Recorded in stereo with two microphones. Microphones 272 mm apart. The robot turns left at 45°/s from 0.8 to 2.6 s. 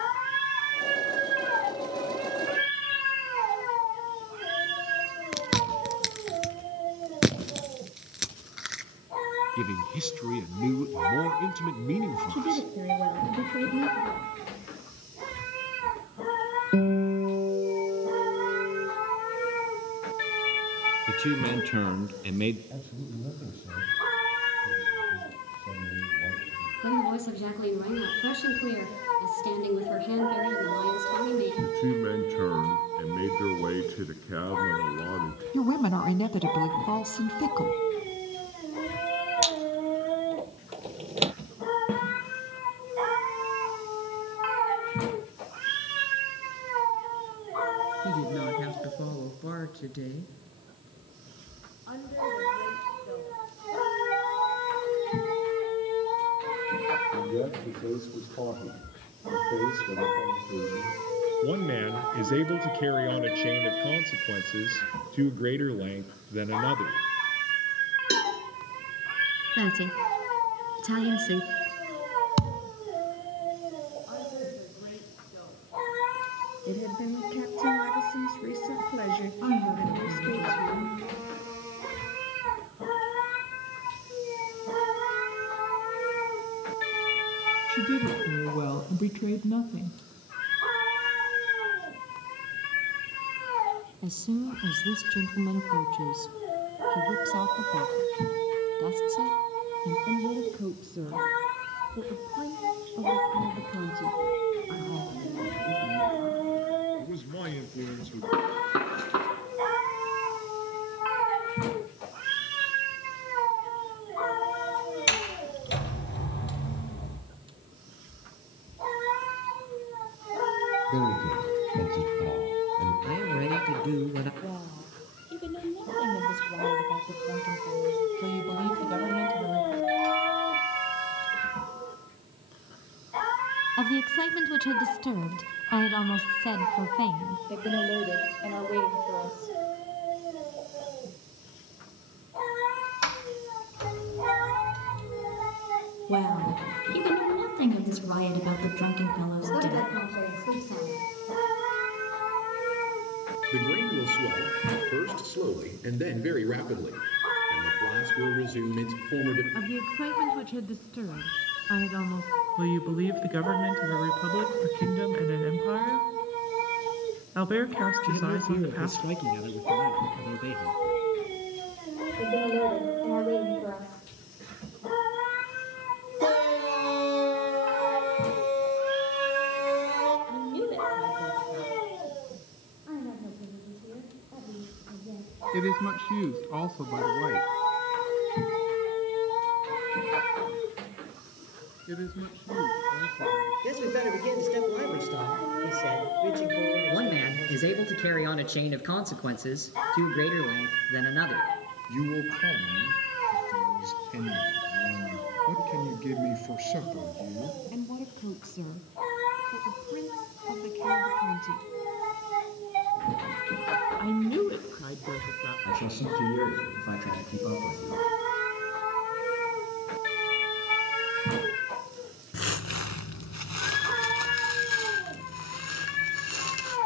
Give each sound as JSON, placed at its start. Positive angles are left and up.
{"t": 5.3, "sound": "chewing", "side_deg": 0, "distance_m": 2.0}
{"t": 9.6, "sound": "a man speaking", "side_deg": -5, "distance_m": 1.0}
{"t": 12.3, "sound": "a woman speaking", "side_deg": -30, "distance_m": 2.5}
{"t": 16.7, "sound": "a guitar", "side_deg": -30, "distance_m": 3.5}
{"t": 21.1, "sound": "a man speaking", "side_deg": -25, "distance_m": 1.2}
{"t": 22.7, "sound": "a man speaking", "side_deg": -5, "distance_m": 4.5}
{"t": 26.8, "sound": "a woman speaking", "side_deg": 70, "distance_m": 5.0}
{"t": 31.6, "sound": "a man speaking", "side_deg": -10, "distance_m": 1.7}
{"t": 35.5, "sound": "a woman speaking", "side_deg": 20, "distance_m": 1.1}
{"t": 39.4, "sound": "a squeak", "side_deg": -25, "distance_m": 0.6}
{"t": 41.9, "sound": "a snare drum", "side_deg": 5, "distance_m": 6.0}
{"t": 48.0, "sound": "a woman speaking", "side_deg": 50, "distance_m": 2.5}
{"t": 51.9, "sound": "a woman speaking", "side_deg": 65, "distance_m": 4.5}
{"t": 57.1, "sound": "a man speaking", "side_deg": 30, "distance_m": 8.5}
{"t": 61.4, "sound": "a man speaking", "side_deg": -30, "distance_m": 1.6}
{"t": 68.1, "sound": "a cowbell", "side_deg": -35, "distance_m": 3.5}
{"t": 69.6, "sound": "a woman speaking", "side_deg": -50, "distance_m": 1.8}
{"t": 72.4, "sound": "a thud", "side_deg": -75, "distance_m": 0.6}
{"t": 74.1, "sound": "a woman speaking", "side_deg": 70, "distance_m": 5.0}
{"t": 76.7, "sound": "a woman speaking", "side_deg": 50, "distance_m": 3.0}
{"t": 79.4, "sound": "a woman speaking", "side_deg": 75, "distance_m": 6.0}
{"t": 81.0, "sound": "a violin", "side_deg": -10, "distance_m": 3.5}
{"t": 87.7, "sound": "a woman speaking", "side_deg": 25, "distance_m": 1.5}
{"t": 94.0, "sound": "a woman speaking", "side_deg": -20, "distance_m": 1.0}
{"t": 100.1, "sound": "a woman speaking", "side_deg": -15, "distance_m": 2.0}
{"t": 104.7, "sound": "a man speaking", "side_deg": 80, "distance_m": 8.5}
{"t": 107.0, "sound": "a man speaking", "side_deg": 45, "distance_m": 3.0}
{"t": 108.3, "sound": "a gunshot", "side_deg": 65, "distance_m": 6.5}
{"t": 115.1, "sound": "a sliding door", "side_deg": 40, "distance_m": 3.5}
{"t": 120.9, "sound": "a man speaking", "side_deg": 35, "distance_m": 4.5}
{"t": 123.0, "sound": "a man speaking", "side_deg": -35, "distance_m": 1.8}
{"t": 124.4, "sound": "a woman speaking", "side_deg": 20, "distance_m": 5.5}
{"t": 128.2, "sound": "a woman speaking", "side_deg": -10, "distance_m": 4.5}
{"t": 129.8, "sound": "a chime", "side_deg": 0, "distance_m": 3.5}
{"t": 133.8, "sound": "a woman speaking", "side_deg": 20, "distance_m": 1.1}
{"t": 137.5, "sound": "a woman speaking", "side_deg": -5, "distance_m": 4.5}
{"t": 143.0, "sound": "a sliding door", "side_deg": -65, "distance_m": 1.1}
{"t": 146.1, "sound": "a woman speaking", "side_deg": 75, "distance_m": 5.5}
{"t": 149.5, "sound": "a woman speaking", "side_deg": 60, "distance_m": 7.0}
{"t": 153.5, "sound": "a man speaking", "side_deg": -45, "distance_m": 3.5}
{"t": 159.5, "sound": "a woman speaking", "side_deg": 5, "distance_m": 1.2}
{"t": 162.6, "sound": "a woman speaking", "side_deg": -5, "distance_m": 2.0}
{"t": 168.0, "sound": "a man speaking", "side_deg": 35, "distance_m": 1.6}
{"t": 172.2, "sound": "a woman speaking", "side_deg": 0, "distance_m": 5.5}
{"t": 176.2, "sound": "a shout", "side_deg": 40, "distance_m": 6.5}
{"t": 180.3, "sound": "a woman speaking", "side_deg": 40, "distance_m": 5.5}
{"t": 182.9, "sound": "a woman speaking", "side_deg": -5, "distance_m": 9.0}
{"t": 185.5, "sound": "a woman speaking", "side_deg": -5, "distance_m": 1.0}
{"t": 191.9, "sound": "a woman speaking", "side_deg": 40, "distance_m": 2.0}
{"t": 193.6, "sound": "a man speaking", "side_deg": -45, "distance_m": 3.5}
{"t": 196.9, "sound": "a man speaking", "side_deg": 60, "distance_m": 2.5}
{"t": 201.9, "sound": "a man speaking", "side_deg": -35, "distance_m": 3.0}
{"t": 207.7, "sound": "a woman speaking", "side_deg": 25, "distance_m": 1.7}
{"t": 214.0, "sound": "a woman speaking", "side_deg": 15, "distance_m": 1.9}
{"t": 215.7, "sound": "a man speaking", "side_deg": 65, "distance_m": 7.5}
{"t": 222.3, "sound": "footsteps", "side_deg": 55, "distance_m": 0.5}